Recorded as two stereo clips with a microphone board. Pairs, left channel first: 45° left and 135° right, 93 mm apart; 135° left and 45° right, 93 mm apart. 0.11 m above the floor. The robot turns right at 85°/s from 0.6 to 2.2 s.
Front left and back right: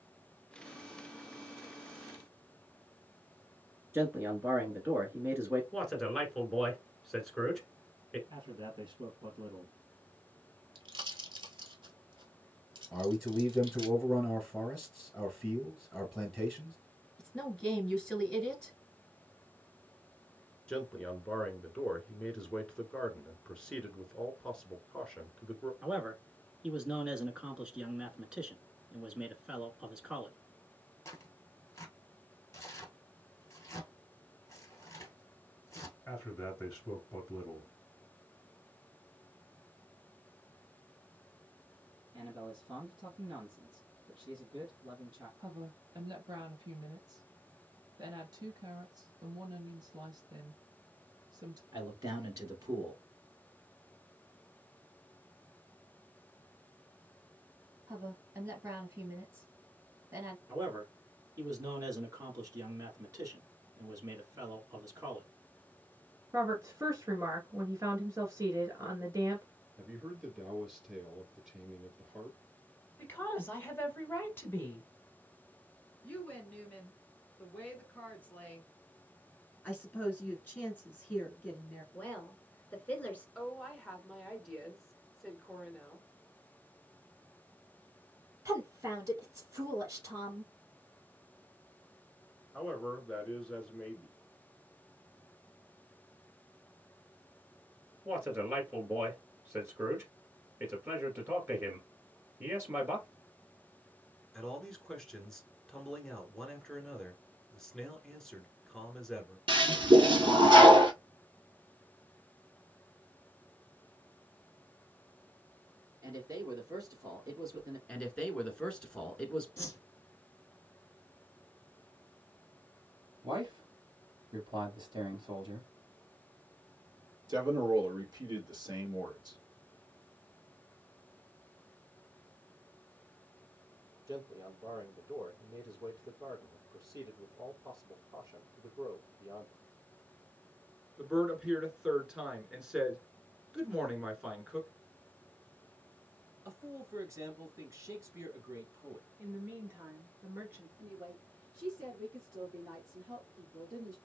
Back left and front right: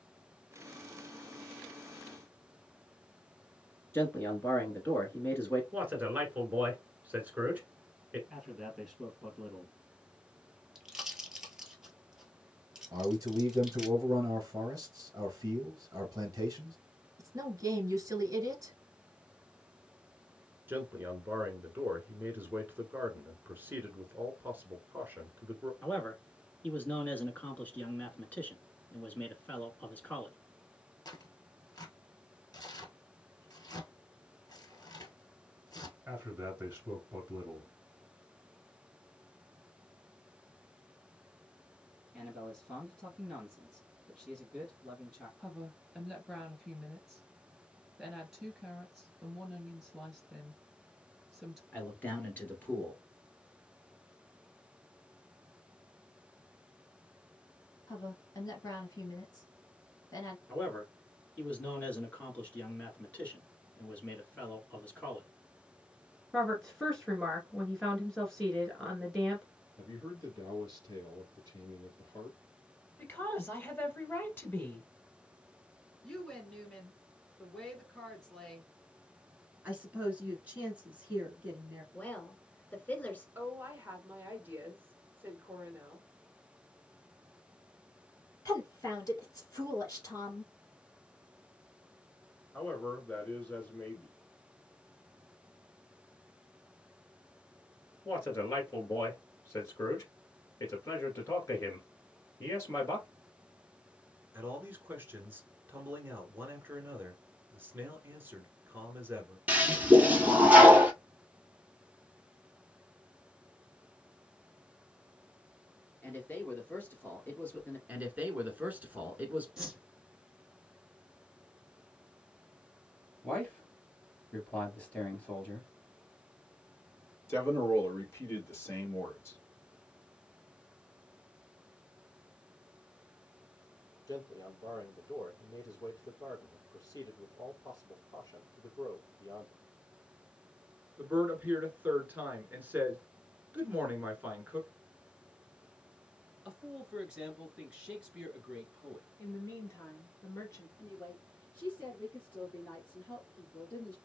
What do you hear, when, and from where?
3.9 s a man speaking: straight behind, 1.2 m
5.7 s a man speaking: 30° right, 1.3 m
8.3 s a man speaking: 135° right, 2 m
10.8 s a pop: 130° right, 0.9 m
12.9 s a man speaking: 30° right, 1.4 m
17.2 s a woman speaking: 30° right, 1.3 m
20.7 s a man speaking: 20° right, 1.1 m
25.8 s a man speaking: 160° left, 1.1 m
31.1 s tearing paper: 95° left, 1.1 m
36.1 s a man speaking: 30° right, 1.7 m
42.1 s a man speaking: 140° right, 2.5 m
45.4 s a woman speaking: 135° right, 2.5 m
51.7 s a man speaking: 160° right, 2 m
57.9 s a woman speaking: 175° left, 2 m
60.5 s a man speaking: 155° right, 1.7 m
66.3 s a woman speaking: 145° right, 1.5 m
69.8 s a man speaking: 150° left, 1.5 m
73.0 s a woman speaking: 90° left, 1.4 m
76.0 s a woman speaking: 70° left, 1.2 m
79.6 s a woman speaking: 10° left, 1.5 m
81.9 s a woman speaking: 90° left, 1.4 m
83.3 s a woman speaking: 40° right, 1.3 m
88.5 s a woman speaking: straight behind, 3 m
92.5 s a man speaking: 110° left, 1.4 m
98.0 s a man speaking: 175° left, 1.7 m
104.3 s a man speaking: 30° right, 1.2 m
109.5 s a toilet flushing: 115° right, 0.8 m
116.0 s a man speaking: 165° right, 2 m
117.9 s a man speaking: 10° right, 1.1 m
119.6 s a whoosh: 30° left, 1.3 m
123.2 s a man speaking: 155° right, 2.5 m
127.3 s a man speaking: 170° right, 2 m
134.1 s a man speaking: straight behind, 2.5 m
141.0 s a man speaking: 65° right, 1.1 m
146.4 s a man speaking: 115° right, 1.4 m
149.2 s a woman speaking: 175° left, 1.4 m
150.8 s a woman speaking: 170° right, 2 m